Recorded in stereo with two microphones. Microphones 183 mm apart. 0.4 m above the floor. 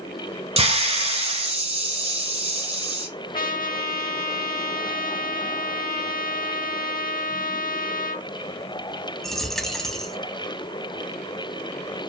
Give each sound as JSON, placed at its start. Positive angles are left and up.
{"t": 0.6, "sound": "a hiss", "side_deg": -35, "distance_m": 1.4}
{"t": 3.3, "sound": "a trumpet", "side_deg": 50, "distance_m": 0.7}
{"t": 9.2, "sound": "a dropped coin", "side_deg": 0, "distance_m": 0.8}